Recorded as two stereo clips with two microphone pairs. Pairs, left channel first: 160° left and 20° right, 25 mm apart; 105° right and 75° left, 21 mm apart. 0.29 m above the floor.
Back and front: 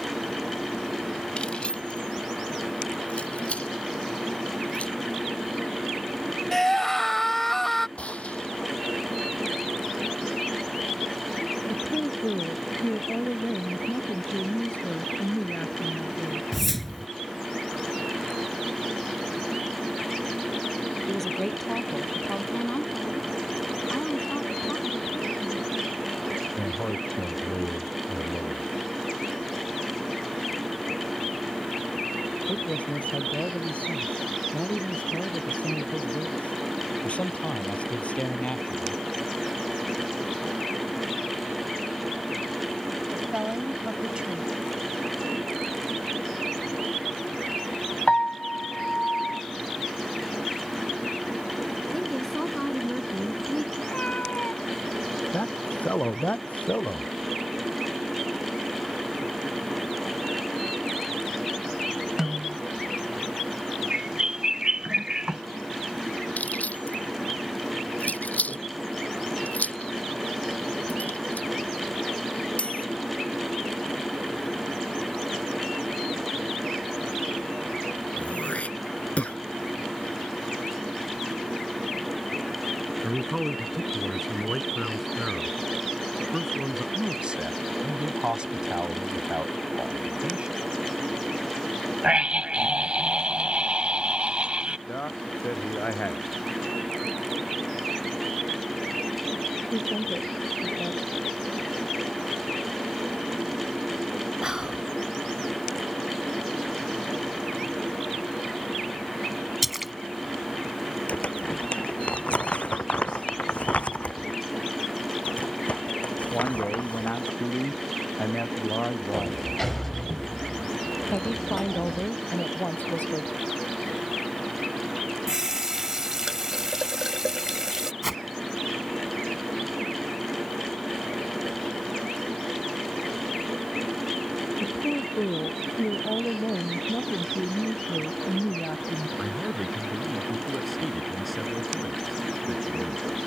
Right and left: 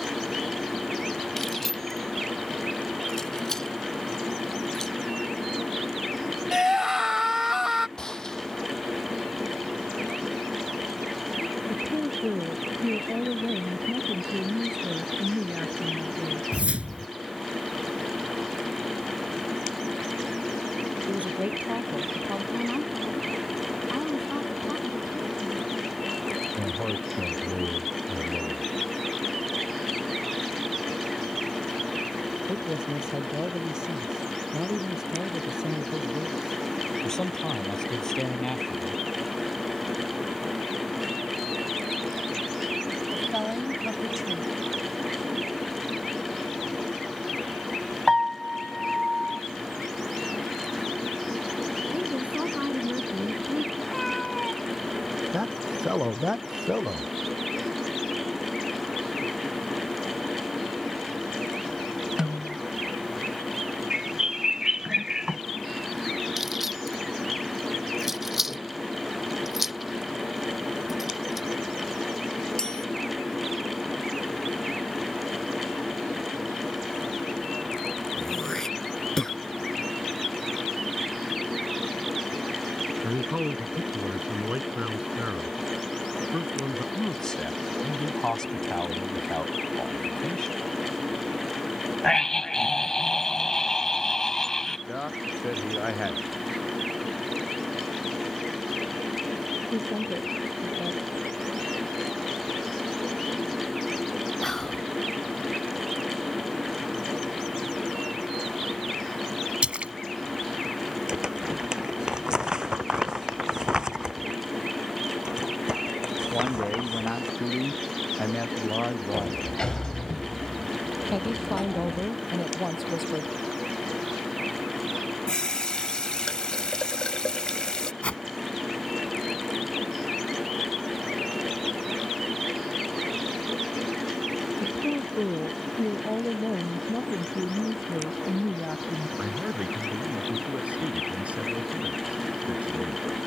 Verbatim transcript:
Hopelessness had guarded ceased, not even started to sing a good word. For some time I stood staring after her. Felling of the tree. That fellow, that fellow. I recall in particular some white-crowned sparrows. The first one's a food step, and deep hospitality without qualification. Doc said he I had it. Who sent it? One day, when out shooting, I met a large wasp. Peggy climbed over and at once whispered, "The poor girl, who all alone with nothing to amuse her and me after." I hardly can believe that you have seen it in several times. It's wonderful.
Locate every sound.
1.4 s keys jangling: straight behind; by 4.9 s 170° right
6.5 s a scream: 100° left
8.0 s a gunshot: 165° right
11.7 s a woman speaking: 130° left
16.5 s a whoosh: 70° left
21.1 s a woman speaking: 80° left
22.5 s a woman speaking: 150° left
26.6 s a man speaking: 155° left
32.5 s a man speaking: 135° left
37.0 s a man speaking: 170° right
43.1 s a woman speaking: 5° right
48.1 s a piano: straight behind
51.9 s a woman speaking: 80° left
53.8 s a cat meowing: straight behind
55.3 s a man speaking: 135° left
62.2 s a snare drum: 50° left
63.9 s a bird: 25° left
66.4 s keys jangling: 150° left
72.6 s a chime: 165° right
78.2 s throat clearing: 175° right
83.0 s a man speaking: 65° left
87.0 s a man speaking: 55° right
92.0 s a scream: 45° right
94.9 s a man speaking: 160° left
99.7 s a woman speaking: 125° left
104.4 s whispering: 45° right
109.6 s a splash: 60° left
111.1 s crumpling: 130° left
116.3 s a man speaking: 175° right
119.1 s a sliding door: 130° right
121.1 s a woman speaking: 160° left
125.3 s a running tap: 80° right
128.0 s a whoosh: 100° right
134.6 s a woman speaking: 175° left
139.2 s a man speaking: 70° left